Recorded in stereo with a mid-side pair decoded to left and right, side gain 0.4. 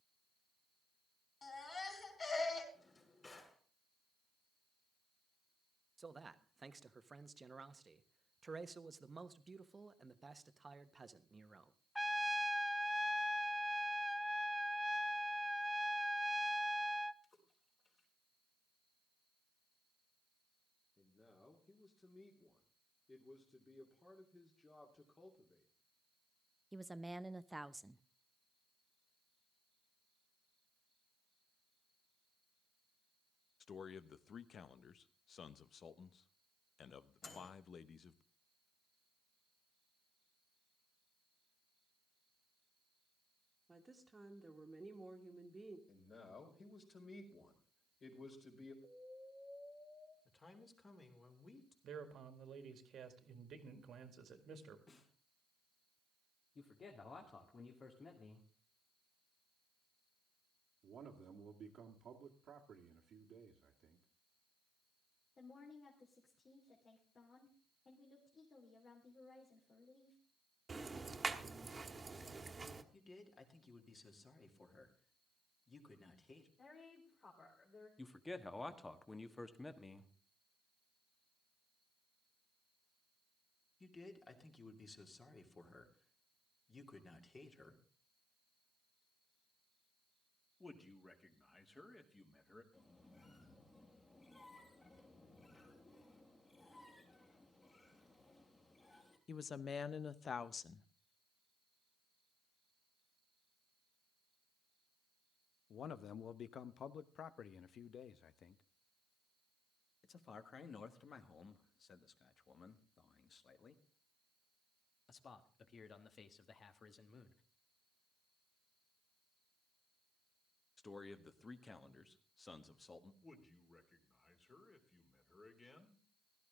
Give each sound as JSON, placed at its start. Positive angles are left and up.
{"t": 1.4, "sound": "a baby crying", "azimuth_deg": 50, "distance_m": 5.0}
{"t": 2.7, "sound": "a drawer", "azimuth_deg": 40, "distance_m": 4.5}
{"t": 6.0, "sound": "a man speaking", "azimuth_deg": -30, "distance_m": 1.2}
{"t": 11.9, "sound": "a trumpet", "azimuth_deg": 5, "distance_m": 0.6}
{"t": 17.2, "sound": "a splash", "azimuth_deg": 50, "distance_m": 4.5}
{"t": 21.0, "sound": "a man speaking", "azimuth_deg": 30, "distance_m": 2.0}
{"t": 26.7, "sound": "a woman speaking", "azimuth_deg": -10, "distance_m": 0.5}
{"t": 33.6, "sound": "a man speaking", "azimuth_deg": 60, "distance_m": 0.8}
{"t": 37.2, "sound": "a microwave", "azimuth_deg": 60, "distance_m": 3.5}
{"t": 43.7, "sound": "a woman speaking", "azimuth_deg": -20, "distance_m": 1.8}
{"t": 45.9, "sound": "a man speaking", "azimuth_deg": 55, "distance_m": 5.0}
{"t": 48.8, "sound": "an explosion", "azimuth_deg": 30, "distance_m": 2.0}
{"t": 50.2, "sound": "a man speaking", "azimuth_deg": 40, "distance_m": 3.0}
{"t": 51.8, "sound": "a man speaking", "azimuth_deg": -65, "distance_m": 2.0}
{"t": 54.9, "sound": "a snare drum", "azimuth_deg": 50, "distance_m": 3.5}
{"t": 56.5, "sound": "a man speaking", "azimuth_deg": 50, "distance_m": 2.0}
{"t": 60.8, "sound": "a man speaking", "azimuth_deg": -65, "distance_m": 1.8}
{"t": 65.4, "sound": "a woman speaking", "azimuth_deg": 55, "distance_m": 3.0}
{"t": 70.7, "sound": "ticking", "azimuth_deg": -30, "distance_m": 1.6}
{"t": 72.9, "sound": "a man speaking", "azimuth_deg": 45, "distance_m": 2.5}
{"t": 76.6, "sound": "a woman speaking", "azimuth_deg": 50, "distance_m": 4.0}
{"t": 78.0, "sound": "a man speaking", "azimuth_deg": 25, "distance_m": 1.4}
{"t": 83.8, "sound": "a man speaking", "azimuth_deg": 40, "distance_m": 2.5}
{"t": 90.6, "sound": "a man speaking", "azimuth_deg": 30, "distance_m": 2.5}
{"t": 92.7, "sound": "a squeak", "azimuth_deg": 30, "distance_m": 3.0}
{"t": 99.3, "sound": "a woman speaking", "azimuth_deg": 55, "distance_m": 0.7}
{"t": 105.7, "sound": "a man speaking", "azimuth_deg": 65, "distance_m": 0.7}
{"t": 110.0, "sound": "a man speaking", "azimuth_deg": 60, "distance_m": 1.3}
{"t": 115.1, "sound": "a man speaking", "azimuth_deg": 55, "distance_m": 1.3}
{"t": 120.8, "sound": "a man speaking", "azimuth_deg": 35, "distance_m": 1.5}
{"t": 123.2, "sound": "a man speaking", "azimuth_deg": 35, "distance_m": 2.5}